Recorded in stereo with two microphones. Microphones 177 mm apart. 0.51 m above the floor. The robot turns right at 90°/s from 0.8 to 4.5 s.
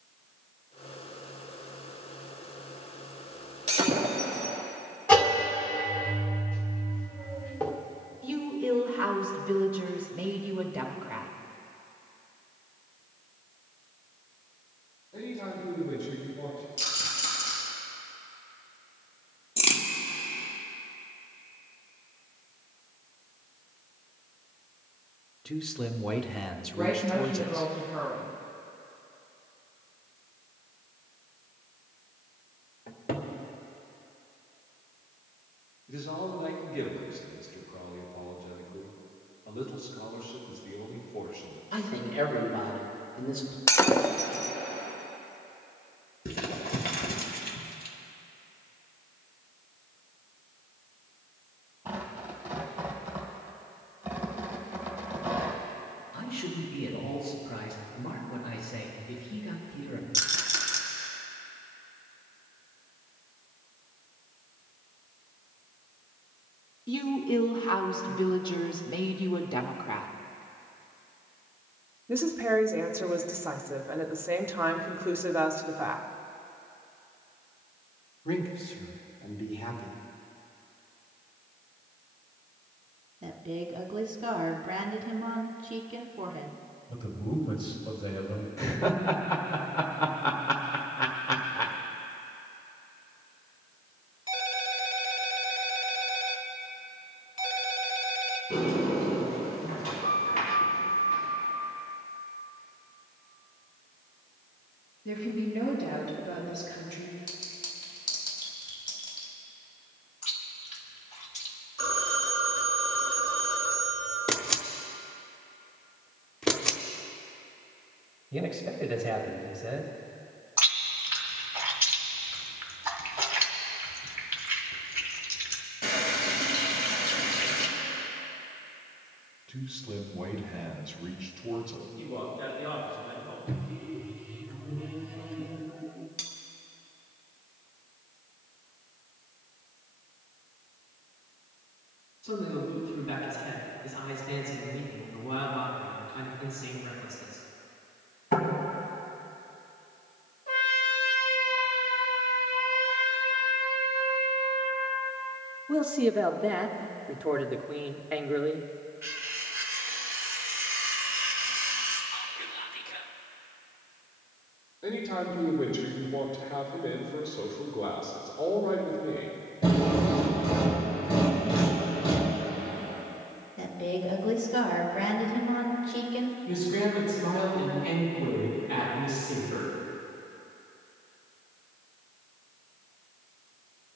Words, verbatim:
You ill-housed villagers made you a Democrat. Two slim white hands reach Right towards us. Girl to hurry. I think everybody in this I shouldn't be at all surprised. Mark what I say. If he got Peter and You ill-housed villagers made you a Democrat. Missus Perry's answer was decisive and at the same time conclusive as to the fact. Drink, sir, and be happy. That big, ugly scar branded him on cheek and forehead. But the movements of the yellow. There can be no doubt about this country. The unexpected has happened, he said. Two slim white hands reached towards us. He walked out of the office on my phone. Suddenly the loop threw back his head, his eyes dancing and leaping with a wild mockery and a kind of insane recklessness. We'll see about that, retorted the Queen angrily. Anytime through the winter you want to have him in for a social glass, it's all right with me. That big, ugly scar branded him on cheek and... Miss Scramlett smiled in enquiry at Miss Sinkford.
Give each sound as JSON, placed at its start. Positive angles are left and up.
{"t": 3.7, "sound": "breaking glass", "side_deg": -40, "distance_m": 2.0}
{"t": 5.1, "sound": "a bell", "side_deg": 10, "distance_m": 1.8}
{"t": 8.2, "sound": "a woman speaking", "side_deg": -10, "distance_m": 1.6}
{"t": 15.1, "sound": "a man speaking", "side_deg": 30, "distance_m": 4.0}
{"t": 16.8, "sound": "a rattle", "side_deg": 80, "distance_m": 4.0}
{"t": 19.6, "sound": "a crack", "side_deg": 35, "distance_m": 1.2}
{"t": 25.4, "sound": "a man speaking", "side_deg": 5, "distance_m": 0.8}
{"t": 26.8, "sound": "a woman speaking", "side_deg": 5, "distance_m": 4.0}
{"t": 32.9, "sound": "a cupboard door", "side_deg": 60, "distance_m": 1.2}
{"t": 35.9, "sound": "a man speaking", "side_deg": 60, "distance_m": 3.0}
{"t": 41.7, "sound": "a man speaking", "side_deg": 50, "distance_m": 2.0}
{"t": 43.7, "sound": "breaking glass", "side_deg": 15, "distance_m": 0.5}
{"t": 46.2, "sound": "crumpling", "side_deg": 55, "distance_m": 1.4}
{"t": 51.9, "sound": "tearing paper", "side_deg": -10, "distance_m": 2.5}
{"t": 56.1, "sound": "a man speaking", "side_deg": 60, "distance_m": 1.9}
{"t": 60.1, "sound": "a rattle", "side_deg": -20, "distance_m": 1.7}
{"t": 66.9, "sound": "a woman speaking", "side_deg": 25, "distance_m": 1.0}
{"t": 72.1, "sound": "a woman speaking", "side_deg": -15, "distance_m": 0.8}
{"t": 78.2, "sound": "a man speaking", "side_deg": 35, "distance_m": 1.6}
{"t": 83.2, "sound": "a woman speaking", "side_deg": -30, "distance_m": 0.9}
{"t": 86.9, "sound": "a man speaking", "side_deg": 30, "distance_m": 3.0}
{"t": 88.6, "sound": "laughter", "side_deg": 20, "distance_m": 1.6}
{"t": 94.3, "sound": "a ringtone", "side_deg": -30, "distance_m": 1.4}
{"t": 98.5, "sound": "a sliding door", "side_deg": 55, "distance_m": 4.0}
{"t": 105.0, "sound": "a woman speaking", "side_deg": 80, "distance_m": 5.0}
{"t": 107.3, "sound": "a clink", "side_deg": 25, "distance_m": 2.5}
{"t": 110.2, "sound": "chewing", "side_deg": 40, "distance_m": 1.7}
{"t": 111.8, "sound": "a phone ringing", "side_deg": 20, "distance_m": 1.8}
{"t": 114.3, "sound": "a camera shutter", "side_deg": 5, "distance_m": 0.8}
{"t": 118.3, "sound": "a man speaking", "side_deg": -5, "distance_m": 2.5}
{"t": 120.6, "sound": "chewing", "side_deg": -15, "distance_m": 1.5}
{"t": 125.8, "sound": "a running tap", "side_deg": 60, "distance_m": 1.9}
{"t": 129.5, "sound": "a man speaking", "side_deg": -5, "distance_m": 2.5}
{"t": 132.0, "sound": "a man speaking", "side_deg": 30, "distance_m": 5.0}
{"t": 133.5, "sound": "a microwave", "side_deg": -10, "distance_m": 0.6}
{"t": 136.2, "sound": "cutlery clinking", "side_deg": 65, "distance_m": 1.2}
{"t": 142.2, "sound": "a man speaking", "side_deg": 35, "distance_m": 5.0}
{"t": 148.3, "sound": "knocking", "side_deg": 60, "distance_m": 3.0}
{"t": 150.5, "sound": "a trumpet", "side_deg": 50, "distance_m": 2.0}
{"t": 155.7, "sound": "a man speaking", "side_deg": -5, "distance_m": 0.7}
{"t": 159.0, "sound": "cutlery clinking", "side_deg": -15, "distance_m": 1.4}
{"t": 162.1, "sound": "whispering", "side_deg": 55, "distance_m": 1.2}
{"t": 164.8, "sound": "a man speaking", "side_deg": 25, "distance_m": 3.5}
{"t": 169.6, "sound": "a drill", "side_deg": 30, "distance_m": 4.0}
{"t": 173.6, "sound": "a woman speaking", "side_deg": 45, "distance_m": 1.8}
{"t": 176.5, "sound": "a man speaking", "side_deg": 80, "distance_m": 5.0}